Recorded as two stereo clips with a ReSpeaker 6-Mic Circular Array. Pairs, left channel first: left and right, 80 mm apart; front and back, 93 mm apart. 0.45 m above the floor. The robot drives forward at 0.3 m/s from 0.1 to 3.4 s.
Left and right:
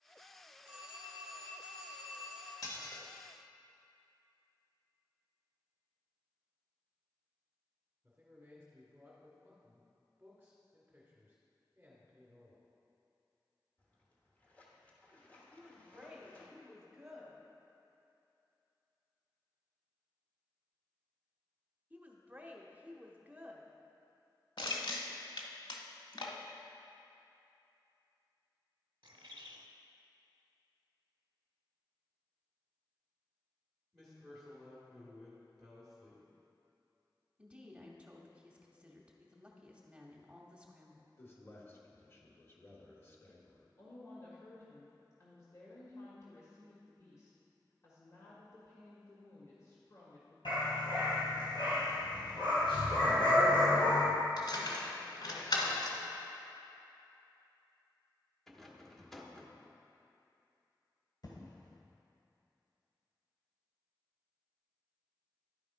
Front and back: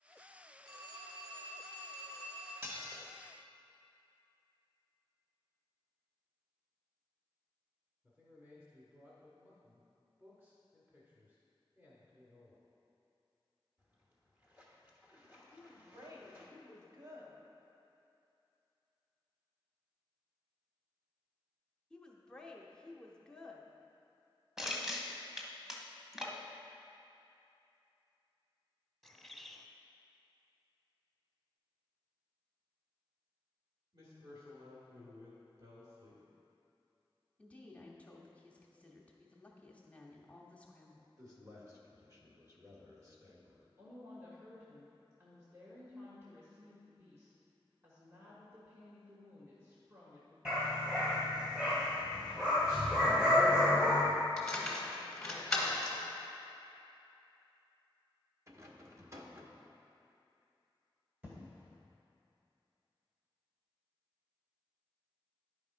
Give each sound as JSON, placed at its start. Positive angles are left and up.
{"t": 0.7, "sound": "a phone ringing", "azimuth_deg": -160, "distance_m": 1.5}
{"t": 2.6, "sound": "dishes clattering", "azimuth_deg": 120, "distance_m": 0.9}
{"t": 8.0, "sound": "a man speaking", "azimuth_deg": -140, "distance_m": 1.6}
{"t": 13.8, "sound": "a splash", "azimuth_deg": 130, "distance_m": 1.2}
{"t": 15.5, "sound": "a woman speaking", "azimuth_deg": -165, "distance_m": 1.9}
{"t": 21.9, "sound": "a woman speaking", "azimuth_deg": -65, "distance_m": 0.7}
{"t": 24.6, "sound": "crushing", "azimuth_deg": 95, "distance_m": 0.8}
{"t": 29.0, "sound": "a bird", "azimuth_deg": -85, "distance_m": 0.6}
{"t": 33.9, "sound": "a man speaking", "azimuth_deg": 175, "distance_m": 1.8}
{"t": 37.4, "sound": "a woman speaking", "azimuth_deg": -45, "distance_m": 0.8}
{"t": 41.2, "sound": "a man speaking", "azimuth_deg": 135, "distance_m": 1.6}
{"t": 43.8, "sound": "a woman speaking", "azimuth_deg": 125, "distance_m": 1.3}
{"t": 50.5, "sound": "a dog barking", "azimuth_deg": 100, "distance_m": 3.0}
{"t": 54.4, "sound": "keys jangling", "azimuth_deg": 85, "distance_m": 1.5}
{"t": 58.5, "sound": "a rattle", "azimuth_deg": 175, "distance_m": 0.7}
{"t": 61.2, "sound": "an explosion", "azimuth_deg": 110, "distance_m": 1.6}